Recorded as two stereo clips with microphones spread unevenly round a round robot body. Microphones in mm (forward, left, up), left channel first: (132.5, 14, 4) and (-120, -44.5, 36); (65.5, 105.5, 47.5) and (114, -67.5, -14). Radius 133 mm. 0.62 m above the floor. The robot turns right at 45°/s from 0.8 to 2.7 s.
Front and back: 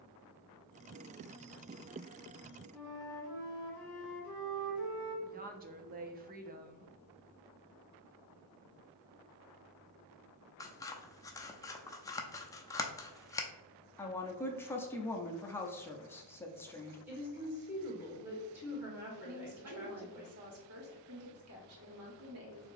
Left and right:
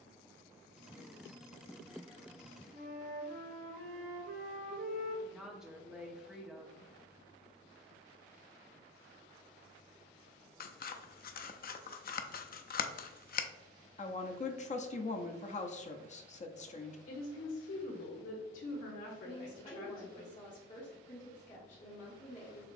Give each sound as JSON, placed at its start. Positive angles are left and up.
{"t": 2.7, "sound": "a flute", "azimuth_deg": -70, "distance_m": 2.0}
{"t": 5.2, "sound": "a woman speaking", "azimuth_deg": -125, "distance_m": 0.7}
{"t": 10.6, "sound": "scissors", "azimuth_deg": 70, "distance_m": 0.5}
{"t": 14.0, "sound": "a woman speaking", "azimuth_deg": 60, "distance_m": 0.6}
{"t": 17.1, "sound": "a woman speaking", "azimuth_deg": 105, "distance_m": 2.0}
{"t": 19.2, "sound": "a woman speaking", "azimuth_deg": 170, "distance_m": 1.5}